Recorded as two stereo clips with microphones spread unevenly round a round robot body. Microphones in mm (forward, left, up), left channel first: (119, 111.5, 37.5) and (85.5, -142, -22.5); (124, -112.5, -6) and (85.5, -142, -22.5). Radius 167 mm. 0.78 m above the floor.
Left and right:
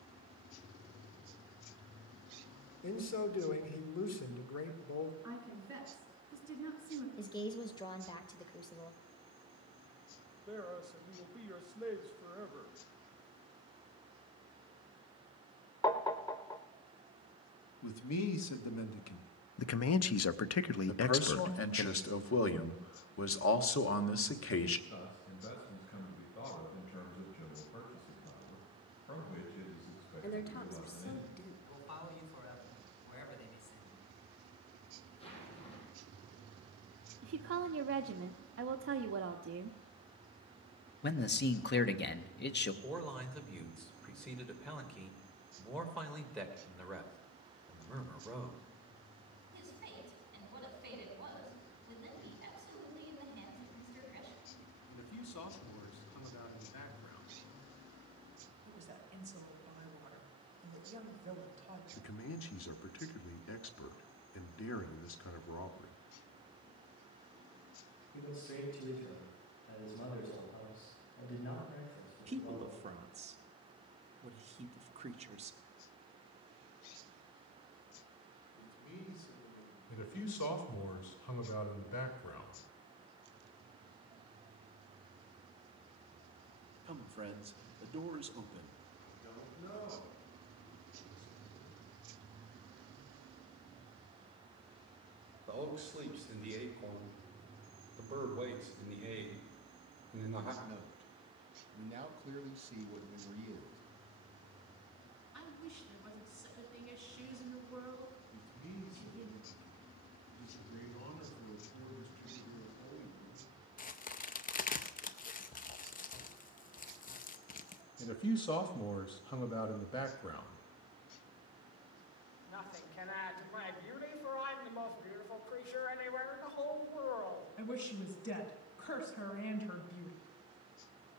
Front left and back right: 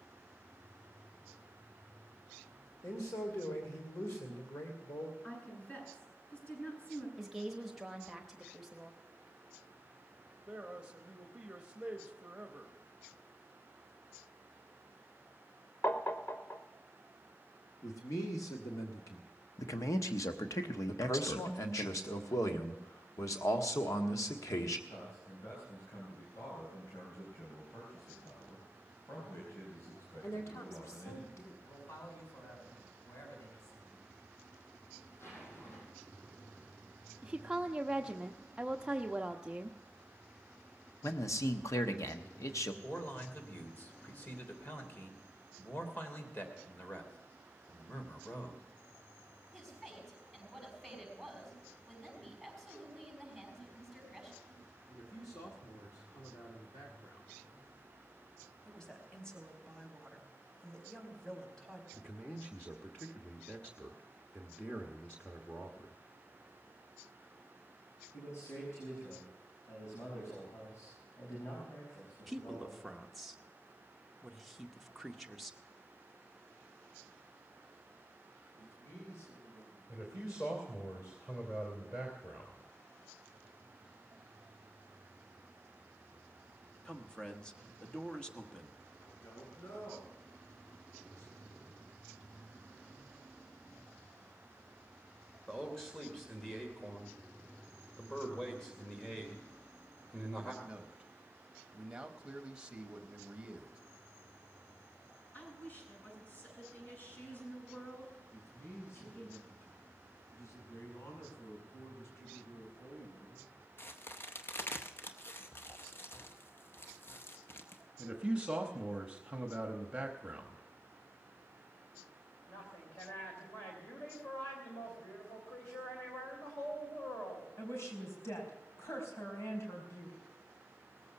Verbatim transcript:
In so doing, he loosened a great bolt. I confess, this did not seem... His gaze was drawn back to the crucible. Bear us, and we will be your slaves forever. With me, said the mendicant. The Comanches are particularly the expert. The personal interest of William was also on this occasion. Investments come to be thought of in terms of general purchasing power, from which it is expected and their tops are so deep. Will follow you forever, wherever they descend. If you call in your regiment, I will tell you what I'll do. When the scene cleared again, it showed four lines of youths preceded a palanquin more finely decked than the rest, and the murmur rose. His fate, and what a fate it was, would then be absolutely in the hands of Mister Gresham. And a few sophomores coming out in the background. It was that insolent Bywater, and that young villain Todd. The Comanches are particularly expert in daring this kind of robbery. He went straight to Utrecht, at his mother's old house, and did not breakfast. People of France, what a heap of creatures. And a few sophomores hung about in the background. Come, friends, the door is open. Don't know. The oak sleeps in the acorn. The bird waits in the egg. And in the hot note, we now clearly see what memory is. I wish there wasn't such a thing as shoes in the world. It means it is a great honor for a poor distributor of holy. And a few sophomores hung about in the background. Nothing can add to my beauty, for I'm the most beautiful creature anywhere in the whole world. I wish she was dead. Curse her and her beauty.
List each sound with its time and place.
2.8 s a man speaking: 65° left, 2 m
5.2 s a woman speaking: 15° right, 8 m
7.2 s a woman speaking: 165° left, 0.9 m
10.5 s a man speaking: 165° right, 0.9 m
15.8 s tapping: 10° left, 1.0 m
17.8 s a man speaking: 70° left, 1.3 m
19.6 s a man speaking: 50° left, 0.7 m
20.9 s a man speaking: 45° left, 1.2 m
24.9 s a man speaking: 35° left, 4 m
30.2 s a woman speaking: 25° left, 1.6 m
31.6 s a man speaking: 65° left, 3.5 m
35.1 s a zipper: 20° left, 5 m
37.2 s a woman speaking: 80° right, 0.8 m
41.0 s a man speaking: 30° left, 1.0 m
42.8 s a man speaking: 10° right, 3 m
49.5 s a woman speaking: 50° right, 6 m
54.9 s a man speaking: 80° left, 1.7 m
58.6 s a woman speaking: 35° right, 4.5 m
61.9 s a man speaking: 125° left, 0.8 m
68.1 s a man speaking: 40° left, 5 m
72.3 s a woman speaking: 80° right, 0.9 m
78.6 s a man speaking: 50° left, 4 m
79.9 s a man speaking: 105° left, 2.5 m
86.8 s a man speaking: 45° right, 1.5 m
89.0 s a man speaking: 10° left, 8.5 m
95.5 s a man speaking: 35° right, 2.5 m
100.6 s a man speaking: 110° right, 1.2 m
105.3 s a woman speaking: 5° right, 9.5 m
108.3 s a man speaking: 30° left, 5.5 m
113.8 s a crack: 35° left, 0.6 m
118.0 s a man speaking: 165° left, 0.8 m
122.5 s a woman speaking: 80° left, 2.5 m
127.6 s a woman speaking: 35° left, 4 m